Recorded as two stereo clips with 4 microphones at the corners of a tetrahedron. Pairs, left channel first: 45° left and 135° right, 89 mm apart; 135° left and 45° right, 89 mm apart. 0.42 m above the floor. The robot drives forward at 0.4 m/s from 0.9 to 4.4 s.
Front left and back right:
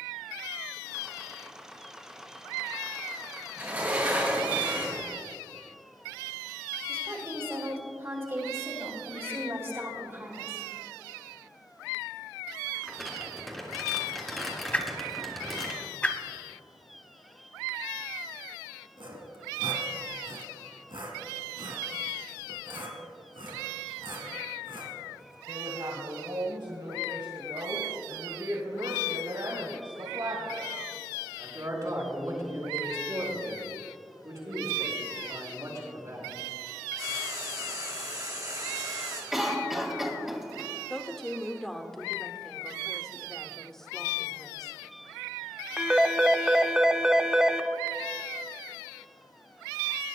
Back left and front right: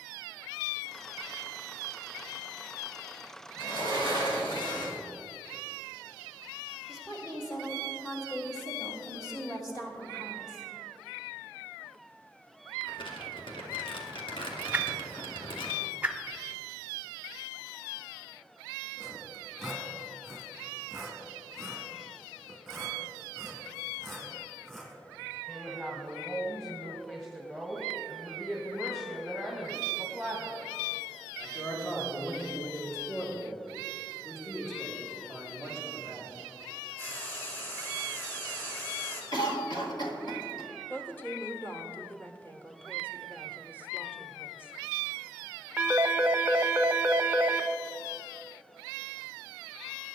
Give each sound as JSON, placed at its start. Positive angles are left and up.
{"t": 3.6, "sound": "a sliding door", "azimuth_deg": 160, "distance_m": 3.0}
{"t": 6.9, "sound": "a woman speaking", "azimuth_deg": 170, "distance_m": 3.0}
{"t": 12.8, "sound": "crumpling", "azimuth_deg": 135, "distance_m": 2.0}
{"t": 14.7, "sound": "a whoosh", "azimuth_deg": 0, "distance_m": 0.8}
{"t": 19.0, "sound": "sawing", "azimuth_deg": -135, "distance_m": 2.0}
{"t": 25.5, "sound": "a woman speaking", "azimuth_deg": -140, "distance_m": 1.9}
{"t": 31.4, "sound": "a man speaking", "azimuth_deg": -175, "distance_m": 4.0}
{"t": 37.0, "sound": "frying", "azimuth_deg": -165, "distance_m": 3.0}
{"t": 39.3, "sound": "a cough", "azimuth_deg": 140, "distance_m": 2.5}
{"t": 40.9, "sound": "a woman speaking", "azimuth_deg": 120, "distance_m": 0.9}
{"t": 45.8, "sound": "a phone ringing", "azimuth_deg": -70, "distance_m": 0.6}